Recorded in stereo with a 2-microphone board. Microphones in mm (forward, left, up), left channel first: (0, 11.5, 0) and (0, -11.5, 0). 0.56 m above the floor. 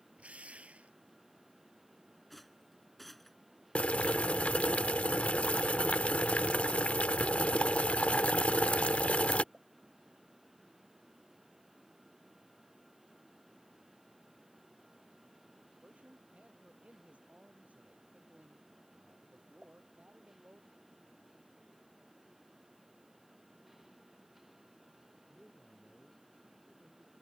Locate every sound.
0.2 s a drill: 65° right (ahead or behind)
2.3 s a rattle: centre (ahead or behind)
3.8 s boiling: 70° left (ahead or behind)
9.5 s a pop: 35° right (ahead or behind)
15.8 s a man speaking: 75° right (ahead or behind)
19.6 s a pop: 15° right (ahead or behind)
25.3 s a man speaking: 20° left (ahead or behind)